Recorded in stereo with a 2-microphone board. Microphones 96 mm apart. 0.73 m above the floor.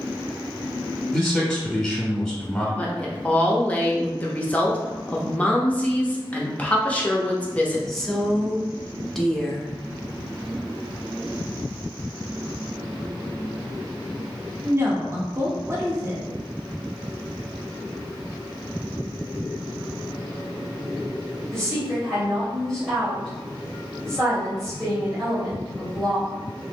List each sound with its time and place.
1.1 s a man speaking: 10° left (ahead or behind), 0.9 m
2.8 s a woman speaking: 15° left (ahead or behind), 0.7 m
7.9 s a woman speaking: 5° left (ahead or behind), 0.5 m
14.7 s a woman speaking: 30° right (ahead or behind), 0.8 m
21.5 s a woman speaking: 5° left (ahead or behind), 1.9 m